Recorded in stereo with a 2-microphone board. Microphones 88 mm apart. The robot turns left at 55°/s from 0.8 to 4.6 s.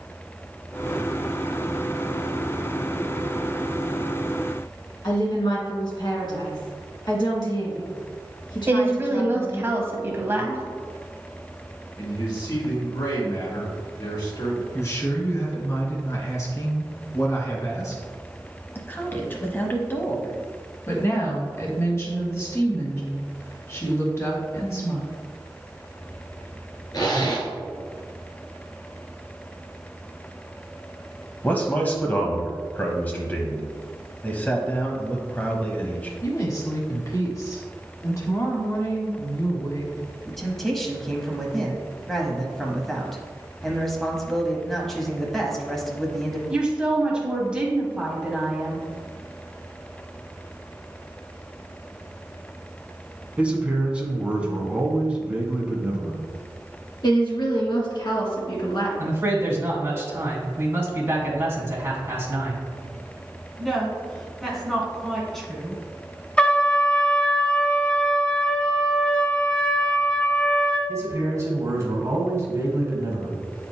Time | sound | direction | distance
5.0 | a woman speaking | 60° left (ahead or behind) | 2 m
8.7 | a woman speaking | 25° right (ahead or behind) | 1.1 m
12.0 | a man speaking | 55° left (ahead or behind) | 2 m
14.7 | a man speaking | 35° left (ahead or behind) | 2 m
18.8 | a woman speaking | 25° left (ahead or behind) | 1.1 m
20.9 | a woman speaking | 35° left (ahead or behind) | 1.7 m
26.9 | a zipper | 50° left (ahead or behind) | 1.6 m
31.4 | a man speaking | 20° left (ahead or behind) | 1.1 m
34.2 | a man speaking | 20° left (ahead or behind) | 1.0 m
36.2 | a woman speaking | 45° left (ahead or behind) | 1.7 m
40.3 | a man speaking | 5° left (ahead or behind) | 1.0 m
46.5 | a woman speaking | 10° right (ahead or behind) | 1.4 m
53.4 | a man speaking | 15° right (ahead or behind) | 1.5 m
57.0 | a woman speaking | 60° left (ahead or behind) | 2.5 m
59.0 | a man speaking | 25° right (ahead or behind) | 2 m
63.6 | a woman speaking | 5° left (ahead or behind) | 1.9 m
66.4 | a trumpet | 15° left (ahead or behind) | 1.0 m
70.9 | a man speaking | 40° right (ahead or behind) | 2.0 m